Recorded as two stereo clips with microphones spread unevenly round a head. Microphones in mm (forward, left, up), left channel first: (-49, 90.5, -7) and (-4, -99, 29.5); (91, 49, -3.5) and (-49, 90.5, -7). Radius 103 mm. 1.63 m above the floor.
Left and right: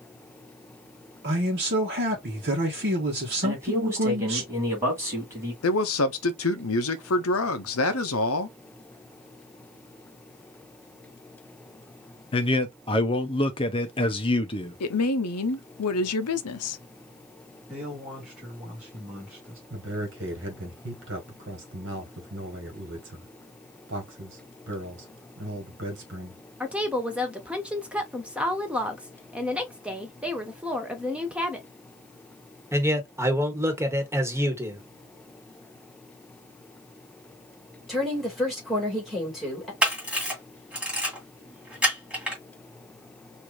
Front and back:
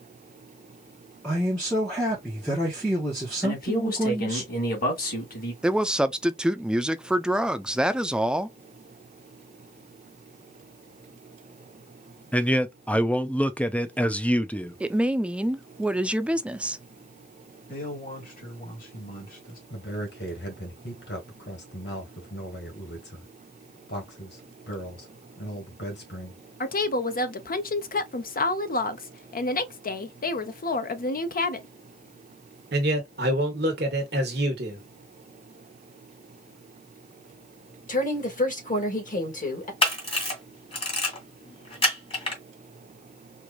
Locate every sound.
1.2 s a man speaking: 100° right, 1.0 m
3.4 s a man speaking: 5° left, 2.5 m
5.6 s a man speaking: 80° left, 0.5 m
12.3 s a man speaking: 45° left, 0.5 m
14.8 s a woman speaking: 80° left, 0.5 m
17.7 s a man speaking: 5° left, 2 m
19.7 s a man speaking: 40° right, 1.6 m
26.6 s a woman speaking: 10° left, 0.7 m
32.7 s a man speaking: 155° right, 1.1 m
37.9 s a woman speaking: 10° left, 2 m
39.8 s a camera shutter: 10° right, 1.8 m